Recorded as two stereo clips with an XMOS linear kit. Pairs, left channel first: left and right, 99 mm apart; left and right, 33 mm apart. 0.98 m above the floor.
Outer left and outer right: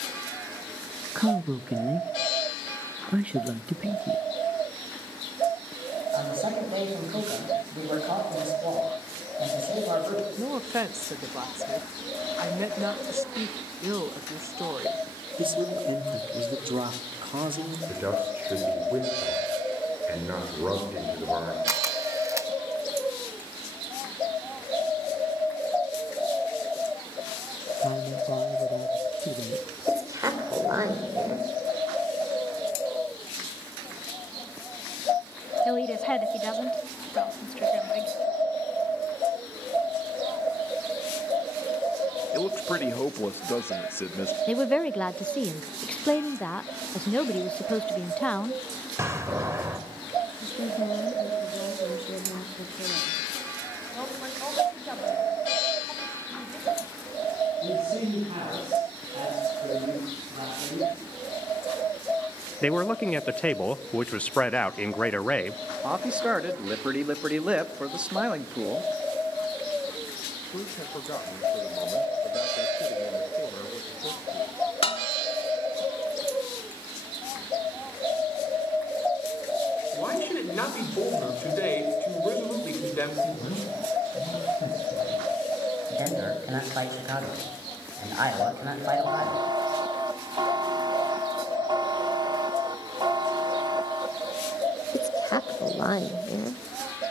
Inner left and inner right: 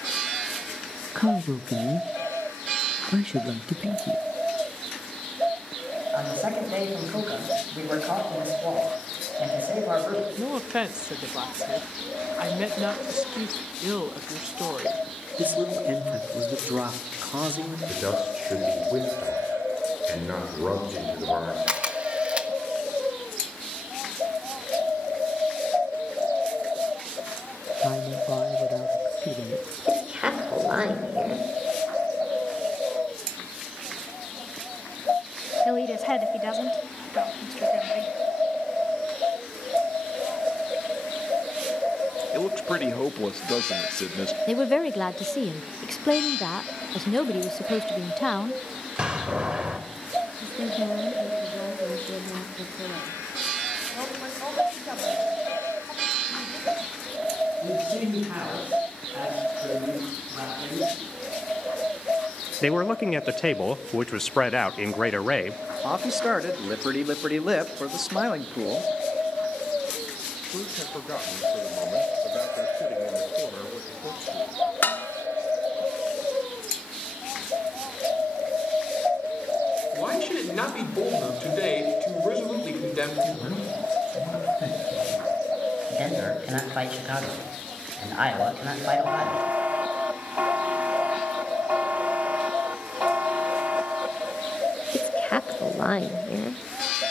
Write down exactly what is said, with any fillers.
Convoking, I should like to paint you. On the second day from Coca, we were caught in a squall, and to save our group... No offense, said the blacksmith. I meant not to speak ill of your story. This little infant was the drop causing... The dust should be whisked off, and not rubbed into the barn. Time went by without succeeding it. Half a line here. He'll eat his head if he doesn't, growled Mister Grimwig. It looks pretty hopeless, doesn't it, Sidney? They were very glad to see him, explaining that, as nobody was supposed to be in town... They were looking at the table, which was spread out in great array. Off he started, lipperty-lipperty-lip, for the Smiling Pool. Scrooge had forgotten for the moment about their sitting in the corner with the footstool. Why should it not be bold enough today to resolutely condemn people? Denver cannot fight Chicago, and Iowa cannot fight Ohio. It's capital line, yeah?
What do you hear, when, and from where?
1.1 s a man speaking: 10° right (ahead or behind), 0.6 m
6.1 s a man speaking: 60° right (ahead or behind), 7 m
10.4 s a woman speaking: 30° right (ahead or behind), 0.9 m
15.4 s a man speaking: 55° right (ahead or behind), 1.5 m
17.9 s a man speaking: 20° right (ahead or behind), 3.5 m
21.7 s a camera shutter: 30° right (ahead or behind), 1.5 m
27.8 s a man speaking: 75° left (ahead or behind), 0.6 m
29.9 s a woman speaking: 35° right (ahead or behind), 4 m
35.6 s a woman speaking: 10° left (ahead or behind), 1.4 m
42.3 s a man speaking: 20° left (ahead or behind), 0.9 m
44.5 s a woman speaking: 10° left (ahead or behind), 0.6 m
49.0 s a door slam: 30° right (ahead or behind), 2.5 m
50.4 s a woman speaking: 60° left (ahead or behind), 1.6 m
53.9 s a woman speaking: 5° left (ahead or behind), 5 m
57.6 s a man speaking: 75° right (ahead or behind), 8.5 m
62.6 s a man speaking: 15° left (ahead or behind), 0.6 m
65.8 s a man speaking: 10° right (ahead or behind), 1.1 m
70.5 s a man speaking: 40° left (ahead or behind), 1.4 m
74.8 s dishes clattering: 70° left (ahead or behind), 1.6 m
79.9 s a man speaking: 20° left (ahead or behind), 4.5 m
83.2 s a man speaking: 65° left (ahead or behind), 5.5 m
85.9 s a man speaking: 35° right (ahead or behind), 6 m
89.0 s a buzzer: 45° right (ahead or behind), 1.2 m
94.9 s a woman speaking: 40° left (ahead or behind), 0.7 m